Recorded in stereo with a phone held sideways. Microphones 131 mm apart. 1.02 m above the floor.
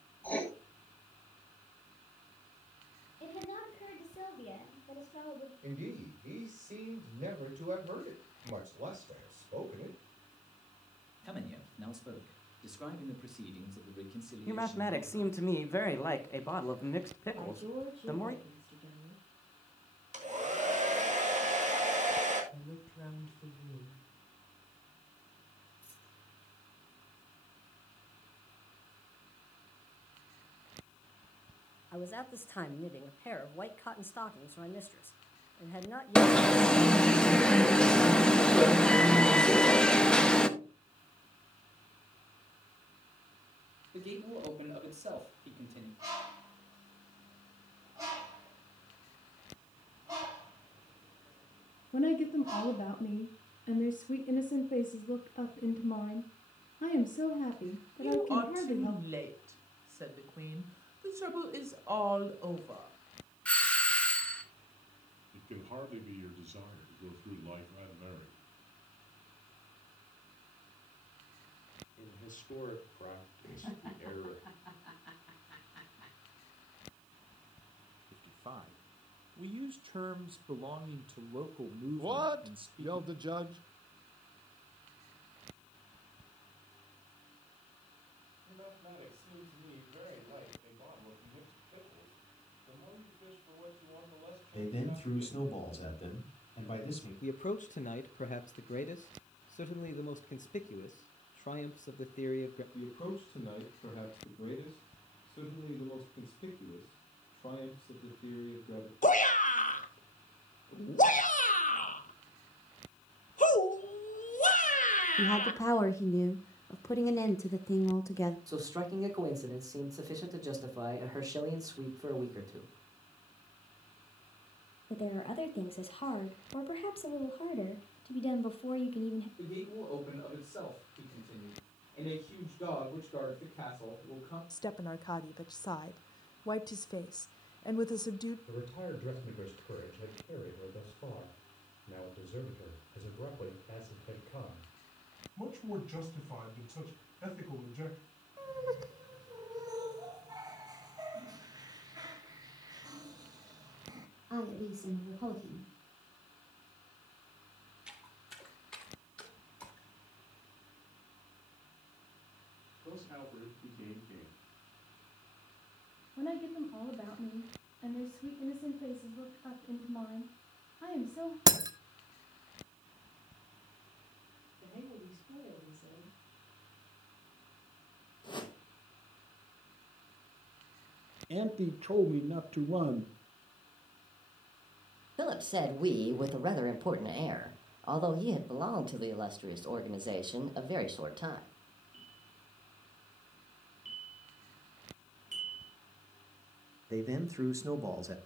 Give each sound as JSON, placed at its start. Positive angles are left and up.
{"t": 0.2, "sound": "writing", "side_deg": 10, "distance_m": 1.7}
{"t": 3.2, "sound": "a woman speaking", "side_deg": 60, "distance_m": 2.0}
{"t": 5.6, "sound": "a man speaking", "side_deg": -80, "distance_m": 5.0}
{"t": 11.2, "sound": "a man speaking", "side_deg": -5, "distance_m": 2.5}
{"t": 14.5, "sound": "a man speaking", "side_deg": 20, "distance_m": 0.9}
{"t": 17.4, "sound": "a woman speaking", "side_deg": -45, "distance_m": 1.7}
{"t": 20.1, "sound": "a hair dryer", "side_deg": -65, "distance_m": 2.5}
{"t": 22.5, "sound": "a woman speaking", "side_deg": 5, "distance_m": 3.5}
{"t": 25.8, "sound": "a dropped coin", "side_deg": 15, "distance_m": 6.0}
{"t": 31.9, "sound": "a man speaking", "side_deg": 15, "distance_m": 0.8}
{"t": 36.1, "sound": "an alarm", "side_deg": 5, "distance_m": 0.7}
{"t": 43.9, "sound": "a man speaking", "side_deg": -55, "distance_m": 2.5}
{"t": 46.0, "sound": "a bird", "side_deg": -25, "distance_m": 5.0}
{"t": 51.9, "sound": "a woman speaking", "side_deg": 85, "distance_m": 1.3}
{"t": 58.0, "sound": "a woman speaking", "side_deg": -20, "distance_m": 1.6}
{"t": 63.5, "sound": "a doorbell", "side_deg": 10, "distance_m": 1.0}
{"t": 65.3, "sound": "a man speaking", "side_deg": -55, "distance_m": 1.8}
{"t": 72.0, "sound": "a man speaking", "side_deg": 80, "distance_m": 1.5}
{"t": 73.4, "sound": "laughter", "side_deg": 0, "distance_m": 7.5}
{"t": 78.1, "sound": "a man speaking", "side_deg": -40, "distance_m": 0.7}
{"t": 82.0, "sound": "a man speaking", "side_deg": -35, "distance_m": 0.6}
{"t": 88.5, "sound": "a man speaking", "side_deg": -50, "distance_m": 4.5}
{"t": 94.5, "sound": "a man speaking", "side_deg": 45, "distance_m": 3.0}
{"t": 97.2, "sound": "a man speaking", "side_deg": 75, "distance_m": 0.6}
{"t": 102.7, "sound": "a man speaking", "side_deg": 45, "distance_m": 1.7}
{"t": 109.0, "sound": "a shout", "side_deg": 75, "distance_m": 1.2}
{"t": 115.2, "sound": "a woman speaking", "side_deg": 25, "distance_m": 0.8}
{"t": 118.5, "sound": "a man speaking", "side_deg": -30, "distance_m": 2.0}
{"t": 124.9, "sound": "a woman speaking", "side_deg": 45, "distance_m": 1.2}
{"t": 129.4, "sound": "a man speaking", "side_deg": 25, "distance_m": 4.0}
{"t": 134.5, "sound": "a woman speaking", "side_deg": 30, "distance_m": 0.6}
{"t": 138.5, "sound": "a man speaking", "side_deg": 50, "distance_m": 2.5}
{"t": 145.4, "sound": "a man speaking", "side_deg": -10, "distance_m": 8.0}
{"t": 148.4, "sound": "laughter", "side_deg": -30, "distance_m": 0.9}
{"t": 154.3, "sound": "a woman speaking", "side_deg": -30, "distance_m": 3.5}
{"t": 157.9, "sound": "footsteps", "side_deg": -5, "distance_m": 1.4}
{"t": 162.8, "sound": "a man speaking", "side_deg": -20, "distance_m": 7.0}
{"t": 166.2, "sound": "a woman speaking", "side_deg": 5, "distance_m": 2.0}
{"t": 171.5, "sound": "breaking glass", "side_deg": -30, "distance_m": 0.8}
{"t": 174.6, "sound": "a woman speaking", "side_deg": -75, "distance_m": 3.5}
{"t": 178.2, "sound": "a whoosh", "side_deg": 35, "distance_m": 1.2}
{"t": 181.3, "sound": "a man speaking", "side_deg": -50, "distance_m": 0.8}
{"t": 185.2, "sound": "a woman speaking", "side_deg": -35, "distance_m": 1.2}
{"t": 191.9, "sound": "a bell", "side_deg": -70, "distance_m": 2.5}
{"t": 196.9, "sound": "a man speaking", "side_deg": -20, "distance_m": 1.1}